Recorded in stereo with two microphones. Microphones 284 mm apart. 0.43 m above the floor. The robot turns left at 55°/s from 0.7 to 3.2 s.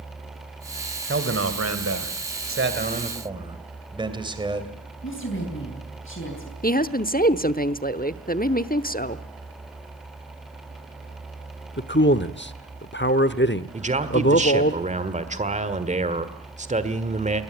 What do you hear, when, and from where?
1.1 s a man speaking: 45° right, 2.5 m; by 4.7 s 160° right, 2.5 m
5.0 s a woman speaking: 40° left (ahead or behind), 4 m
6.6 s a woman speaking: 30° left (ahead or behind), 0.8 m
11.8 s a man speaking: 40° left (ahead or behind), 0.9 m
13.7 s a man speaking: 25° right (ahead or behind), 1.6 m